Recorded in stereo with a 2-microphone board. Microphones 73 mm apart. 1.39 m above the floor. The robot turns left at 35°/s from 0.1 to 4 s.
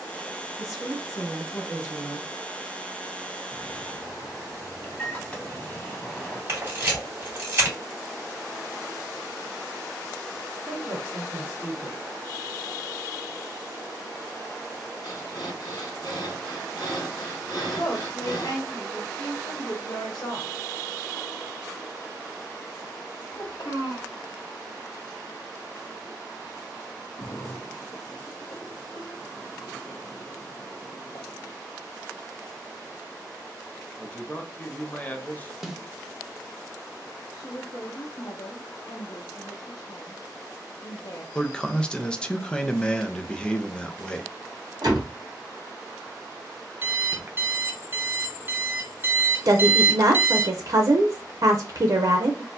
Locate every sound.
0.6 s a woman speaking: 50° left, 1.1 m; by 2.3 s 10° right, 1.1 m
3.5 s a microwave: 5° left (ahead or behind), 1.0 m; by 6.4 s 20° left (ahead or behind), 1.0 m
6.5 s a camera shutter: 40° right (ahead or behind), 2.5 m
10.7 s a woman speaking: 35° right (ahead or behind), 2 m
15.0 s breathing: 70° left (ahead or behind), 2.0 m
17.6 s a woman speaking: 85° left, 1.6 m
23.3 s a child speaking: 70° left (ahead or behind), 1.6 m
27.2 s a splash: 65° left (ahead or behind), 0.9 m
34.0 s a man speaking: 20° left (ahead or behind), 0.7 m
35.6 s a snare drum: centre (ahead or behind), 0.7 m
37.3 s a woman speaking: 60° left (ahead or behind), 0.5 m
41.4 s a man speaking: 10° left (ahead or behind), 0.5 m
44.8 s a door slam: 60° right (ahead or behind), 1.9 m
46.8 s an alarm clock: 30° right (ahead or behind), 0.6 m
49.5 s a woman speaking: 60° right (ahead or behind), 0.6 m